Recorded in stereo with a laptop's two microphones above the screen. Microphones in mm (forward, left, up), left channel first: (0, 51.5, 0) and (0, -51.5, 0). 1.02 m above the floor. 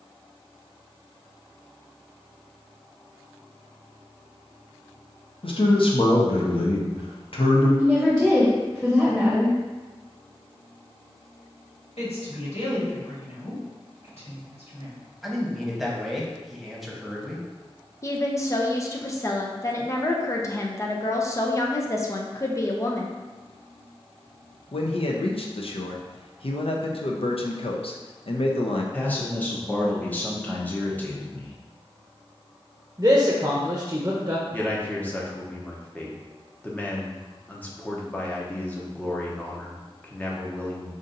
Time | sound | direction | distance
5.4 | a man speaking | 60° left (ahead or behind) | 0.9 m
7.8 | a woman speaking | centre (ahead or behind) | 0.9 m
12.0 | a woman speaking | 80° left | 1.8 m
15.2 | a man speaking | centre (ahead or behind) | 1.0 m
18.0 | a woman speaking | 30° left (ahead or behind) | 0.5 m
24.7 | a man speaking | 65° left (ahead or behind) | 0.6 m
28.9 | a man speaking | 15° left (ahead or behind) | 0.7 m
33.0 | a man speaking | 30° right (ahead or behind) | 0.7 m
34.5 | a man speaking | 15° left (ahead or behind) | 0.8 m